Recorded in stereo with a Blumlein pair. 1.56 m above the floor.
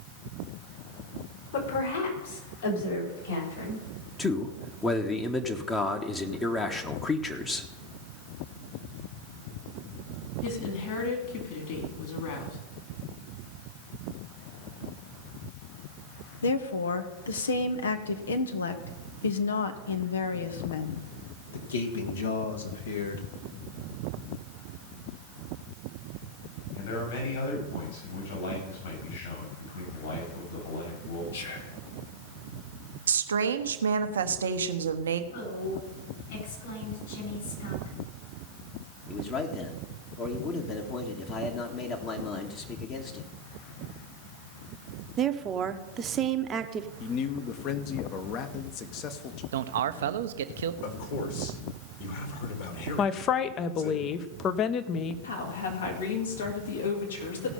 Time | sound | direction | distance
1.5 | a woman speaking | 65° left | 4.5 m
4.2 | a man speaking | 15° left | 1.2 m
10.4 | a woman speaking | 45° left | 3.5 m
16.4 | a woman speaking | 70° left | 0.9 m
21.5 | a man speaking | 70° left | 2.0 m
26.7 | a man speaking | 60° left | 7.5 m
31.3 | whispering | 65° left | 2.5 m
33.1 | a woman speaking | 65° right | 0.9 m
35.3 | a woman speaking | 60° left | 8 m
39.1 | a man speaking | 35° left | 1.5 m
45.2 | a woman speaking | 25° right | 0.9 m
47.0 | a man speaking | 35° left | 1.2 m
49.5 | a man speaking | 60° right | 0.8 m
50.8 | a man speaking | 55° left | 3 m
53.0 | a woman speaking | 30° left | 0.9 m
55.2 | a woman speaking | 65° left | 2.5 m